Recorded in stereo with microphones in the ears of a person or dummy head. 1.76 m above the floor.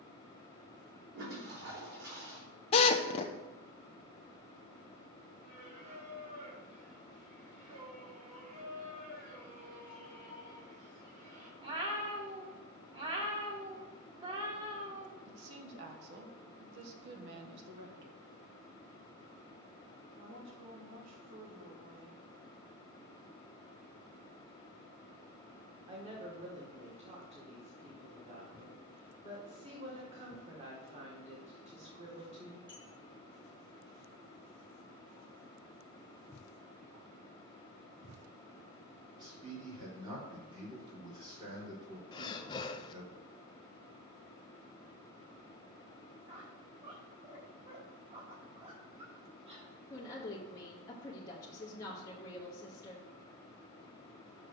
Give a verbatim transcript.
It seems, Axel, that this good man is the rector. I want to go much further away. I never willingly talk to these people about him, but see what a comfort I find it to scribble to you. Speedy had not been able to withstand the torpedo ever. To an ugly queen, a pretty duchess is not an agreeable sister.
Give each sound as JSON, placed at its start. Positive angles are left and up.
{"t": 1.1, "sound": "a toilet flushing", "side_deg": -65, "distance_m": 3.5}
{"t": 2.7, "sound": "a drill", "side_deg": 35, "distance_m": 0.9}
{"t": 5.4, "sound": "singing", "side_deg": -45, "distance_m": 4.0}
{"t": 11.6, "sound": "a cat meowing", "side_deg": -35, "distance_m": 1.3}
{"t": 15.2, "sound": "a woman speaking", "side_deg": -70, "distance_m": 1.5}
{"t": 20.2, "sound": "a woman speaking", "side_deg": -50, "distance_m": 2.5}
{"t": 25.9, "sound": "a woman speaking", "side_deg": -30, "distance_m": 2.5}
{"t": 32.7, "sound": "a clink", "side_deg": 10, "distance_m": 1.3}
{"t": 39.2, "sound": "a man speaking", "side_deg": -35, "distance_m": 4.0}
{"t": 42.1, "sound": "breathing", "side_deg": 25, "distance_m": 0.6}
{"t": 46.3, "sound": "a squeak", "side_deg": -35, "distance_m": 4.0}
{"t": 49.9, "sound": "a woman speaking", "side_deg": 10, "distance_m": 1.2}